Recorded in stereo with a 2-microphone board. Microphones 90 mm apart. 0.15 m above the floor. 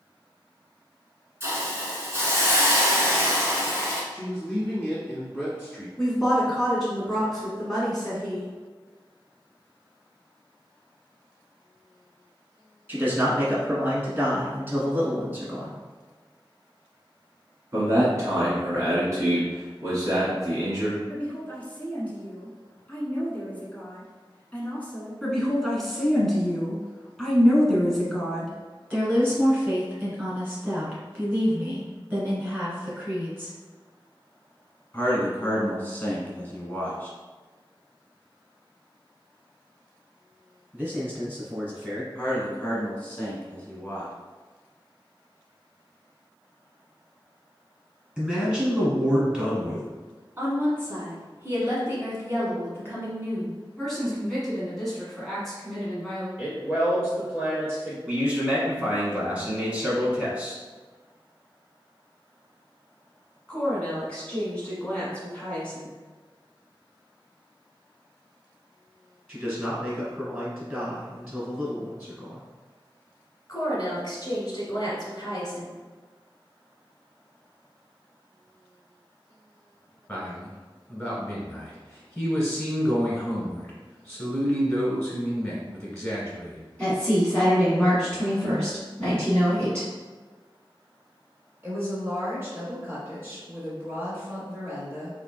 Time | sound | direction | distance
1.4 | a hiss | 25° right (ahead or behind) | 1.1 m
4.1 | a man speaking | 10° right (ahead or behind) | 1.6 m
6.0 | a woman speaking | 5° left (ahead or behind) | 1.6 m
12.9 | a man speaking | 25° right (ahead or behind) | 1.4 m
17.7 | a man speaking | 35° right (ahead or behind) | 1.8 m
21.1 | a woman speaking | 20° left (ahead or behind) | 1.2 m
25.2 | a woman speaking | centre (ahead or behind) | 1.2 m
28.9 | a woman speaking | 20° right (ahead or behind) | 1.7 m
34.9 | a man speaking | 20° left (ahead or behind) | 1.3 m
40.7 | a man speaking | 20° right (ahead or behind) | 1.8 m
42.1 | a man speaking | 20° left (ahead or behind) | 1.6 m
48.2 | a man speaking | 10° right (ahead or behind) | 1.6 m
50.4 | a woman speaking | 25° right (ahead or behind) | 1.3 m
53.8 | a woman speaking | 5° left (ahead or behind) | 1.5 m
56.4 | a man speaking | 15° right (ahead or behind) | 1.8 m
58.1 | a man speaking | 15° right (ahead or behind) | 1.1 m
63.5 | a woman speaking | 15° left (ahead or behind) | 1.5 m
69.3 | a man speaking | 20° right (ahead or behind) | 2.0 m
73.5 | a woman speaking | 40° left (ahead or behind) | 1.3 m
80.1 | a man speaking | 10° left (ahead or behind) | 1.1 m
86.8 | a woman speaking | 10° left (ahead or behind) | 1.4 m
91.6 | a woman speaking | 25° right (ahead or behind) | 2.0 m